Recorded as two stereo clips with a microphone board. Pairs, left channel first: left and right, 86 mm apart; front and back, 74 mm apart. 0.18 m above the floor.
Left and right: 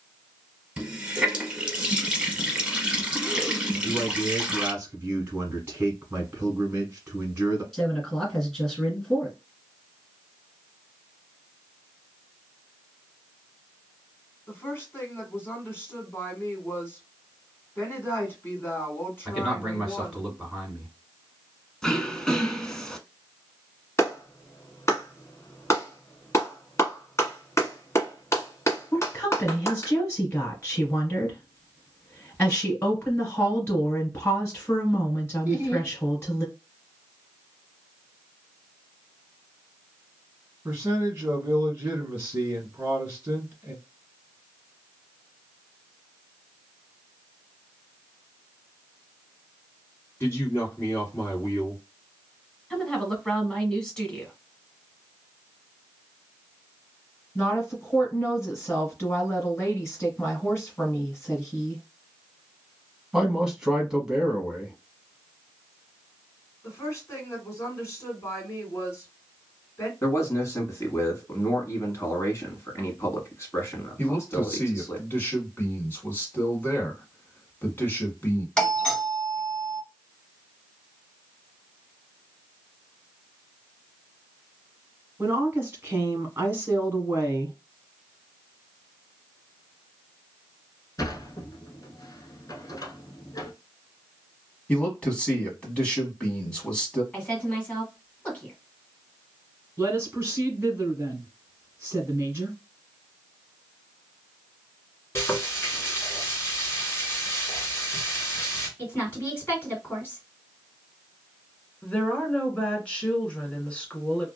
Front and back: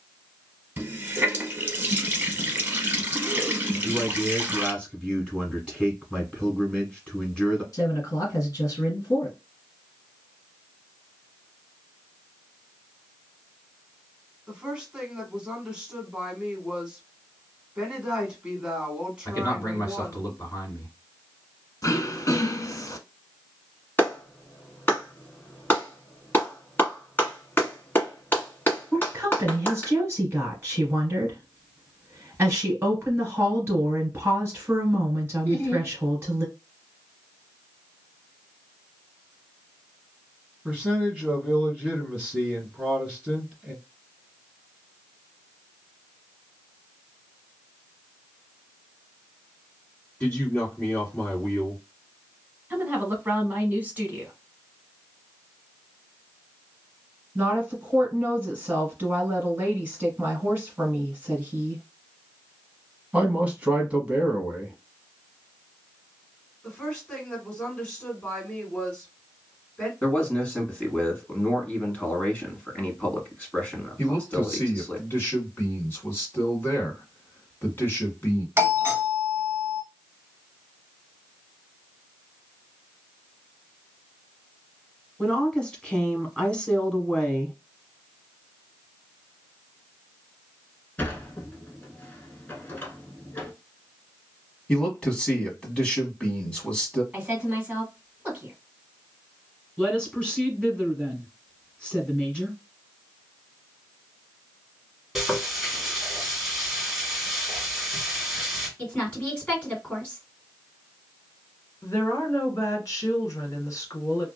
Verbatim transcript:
Do I dare to ask of you to undertake my pilgrimage to endure the... Seven o'clock has just ridden forth. The first thing that was understood by me was, Benedict be thou, O I could not bring myself one. to look behind me. What company has Josie got, she wondered, as she opened the hall door and paused for a moment on the threshold to listen. Percentage of illegitimacy in Protestant and Did you knock me off my wheel? Come and have a look round my new studio. Not if the court knows itself do I let a lady stake my horse for me, said he. I must try to bear away. The first thing that was understood by me was... Ben there was no sympathy with, nor even toleration for any public expression of he hostility to see to if the dish of beans was still there. The dish of beans. When August came, I sailed away. He looked to see if the dish of beans was still... I said to myself, look here. Let us proceed thither, then, said the Major. It's not to be expected, of course. There are no bad children in the school at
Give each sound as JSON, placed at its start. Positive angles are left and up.
{"t": 0.8, "sound": "a running tap", "azimuth_deg": -155, "distance_m": 0.8}
{"t": 3.7, "sound": "a man speaking", "azimuth_deg": -65, "distance_m": 1.1}
{"t": 7.7, "sound": "a man speaking", "azimuth_deg": 10, "distance_m": 1.8}
{"t": 14.5, "sound": "a woman speaking", "azimuth_deg": 115, "distance_m": 1.1}
{"t": 19.2, "sound": "a man speaking", "azimuth_deg": 10, "distance_m": 1.8}
{"t": 21.8, "sound": "throat clearing", "azimuth_deg": 10, "distance_m": 0.5}
{"t": 24.0, "sound": "a clap", "azimuth_deg": 50, "distance_m": 1.3}
{"t": 28.9, "sound": "a woman speaking", "azimuth_deg": 140, "distance_m": 1.3}
{"t": 35.5, "sound": "laughter", "azimuth_deg": -30, "distance_m": 1.4}
{"t": 40.6, "sound": "a man speaking", "azimuth_deg": -110, "distance_m": 1.3}
{"t": 50.2, "sound": "a man speaking", "azimuth_deg": 55, "distance_m": 1.6}
{"t": 52.7, "sound": "a woman speaking", "azimuth_deg": 160, "distance_m": 1.1}
{"t": 57.4, "sound": "a woman speaking", "azimuth_deg": 130, "distance_m": 1.4}
{"t": 63.1, "sound": "a man speaking", "azimuth_deg": -160, "distance_m": 1.0}
{"t": 66.6, "sound": "a woman speaking", "azimuth_deg": 70, "distance_m": 1.8}
{"t": 70.0, "sound": "a man speaking", "azimuth_deg": 60, "distance_m": 1.3}
{"t": 74.0, "sound": "a man speaking", "azimuth_deg": 40, "distance_m": 1.6}
{"t": 78.6, "sound": "a doorbell", "azimuth_deg": 155, "distance_m": 1.9}
{"t": 85.2, "sound": "a woman speaking", "azimuth_deg": -65, "distance_m": 1.1}
{"t": 91.0, "sound": "a sliding door", "azimuth_deg": 60, "distance_m": 0.9}
{"t": 94.7, "sound": "a man speaking", "azimuth_deg": 45, "distance_m": 1.3}
{"t": 97.1, "sound": "a woman speaking", "azimuth_deg": 135, "distance_m": 1.7}
{"t": 99.8, "sound": "a woman speaking", "azimuth_deg": -65, "distance_m": 1.2}
{"t": 105.2, "sound": "frying", "azimuth_deg": 100, "distance_m": 1.4}
{"t": 108.8, "sound": "a woman speaking", "azimuth_deg": 60, "distance_m": 1.8}
{"t": 111.8, "sound": "a woman speaking", "azimuth_deg": 20, "distance_m": 1.7}